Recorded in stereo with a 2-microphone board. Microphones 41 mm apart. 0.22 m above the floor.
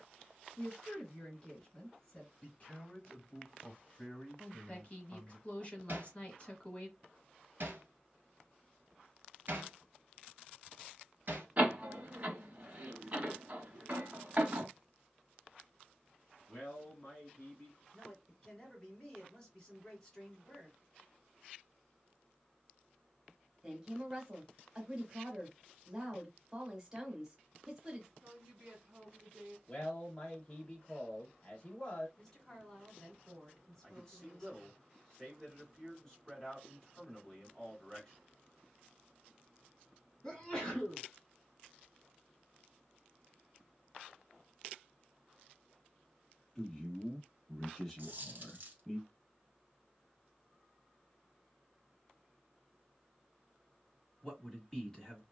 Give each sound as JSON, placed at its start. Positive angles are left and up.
{"t": 0.6, "sound": "a woman speaking", "side_deg": 20, "distance_m": 2.0}
{"t": 2.4, "sound": "a man speaking", "side_deg": 30, "distance_m": 1.4}
{"t": 4.4, "sound": "a woman speaking", "side_deg": 30, "distance_m": 1.1}
{"t": 5.9, "sound": "hammering", "side_deg": -55, "distance_m": 1.3}
{"t": 11.6, "sound": "a door slam", "side_deg": -35, "distance_m": 1.0}
{"t": 16.5, "sound": "a man speaking", "side_deg": 40, "distance_m": 1.8}
{"t": 17.9, "sound": "a man speaking", "side_deg": 20, "distance_m": 1.7}
{"t": 23.6, "sound": "a woman speaking", "side_deg": -15, "distance_m": 1.3}
{"t": 28.2, "sound": "a woman speaking", "side_deg": -40, "distance_m": 1.6}
{"t": 29.7, "sound": "a man speaking", "side_deg": 20, "distance_m": 1.0}
{"t": 32.2, "sound": "a woman speaking", "side_deg": 10, "distance_m": 1.8}
{"t": 33.8, "sound": "a man speaking", "side_deg": 15, "distance_m": 1.6}
{"t": 40.2, "sound": "a sneeze", "side_deg": 15, "distance_m": 2.0}
{"t": 46.5, "sound": "a man speaking", "side_deg": 10, "distance_m": 1.0}
{"t": 48.0, "sound": "a dropped coin", "side_deg": -50, "distance_m": 0.9}
{"t": 54.2, "sound": "a man speaking", "side_deg": 15, "distance_m": 1.5}